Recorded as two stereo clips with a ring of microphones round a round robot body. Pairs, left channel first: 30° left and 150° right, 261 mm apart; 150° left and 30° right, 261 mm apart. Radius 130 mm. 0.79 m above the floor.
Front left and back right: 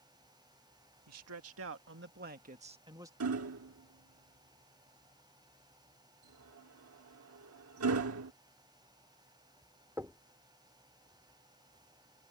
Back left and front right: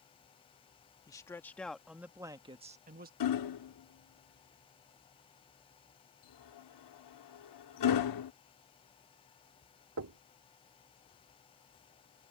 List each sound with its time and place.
1.1 s a man speaking: 135° right; by 3.1 s 75° right
3.2 s hammering: 170° left
10.0 s knocking: 70° right